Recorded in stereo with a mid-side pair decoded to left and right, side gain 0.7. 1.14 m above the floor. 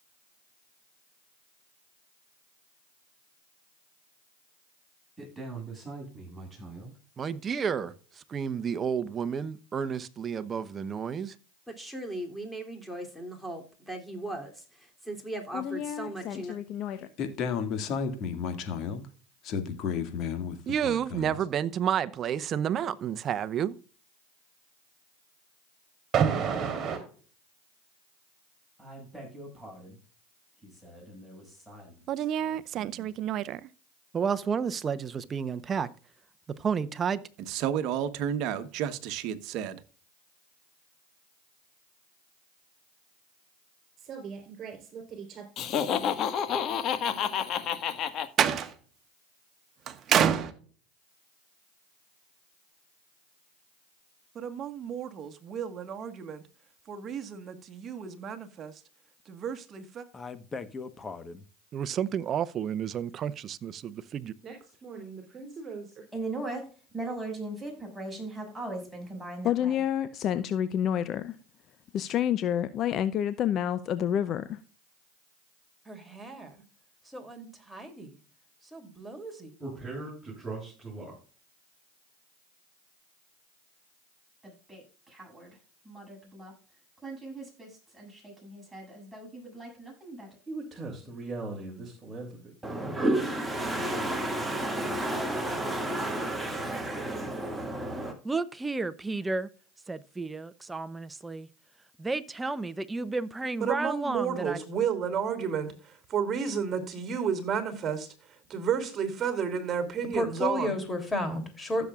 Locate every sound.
5.2 s a man speaking: 5° right, 7.5 m; by 7.0 s 15° right, 10 m
7.2 s a man speaking: 30° right, 0.9 m
11.7 s a woman speaking: straight ahead, 3 m
15.5 s a woman speaking: 55° left, 1.0 m
17.2 s a man speaking: 55° left, 2 m
20.7 s a woman speaking: 40° right, 0.7 m
26.1 s an alarm: 40° right, 3.5 m
28.8 s a man speaking: straight ahead, 7 m
32.1 s a woman speaking: 50° right, 0.6 m
34.1 s a man speaking: 30° right, 0.8 m
37.4 s a man speaking: 60° right, 1.1 m
44.0 s a woman speaking: 45° right, 4 m
45.6 s laughter: 45° left, 1.5 m
48.4 s a door slam: 40° right, 1.1 m
54.4 s a woman speaking: 40° right, 1.5 m
60.1 s a man speaking: 20° left, 1.2 m
61.7 s a man speaking: 40° right, 0.7 m
64.4 s a woman speaking: 30° right, 3 m
66.1 s a woman speaking: 5° right, 6 m
69.5 s a woman speaking: 45° left, 0.5 m
75.8 s a woman speaking: 5° right, 3 m
79.6 s a man speaking: 10° right, 8 m
84.4 s a woman speaking: 5° right, 8 m
90.5 s a man speaking: 15° right, 3 m
92.6 s a toilet flushing: 5° right, 2 m
98.2 s a woman speaking: 15° right, 0.7 m
103.6 s a woman speaking: 35° right, 3 m
110.0 s a woman speaking: 15° left, 3 m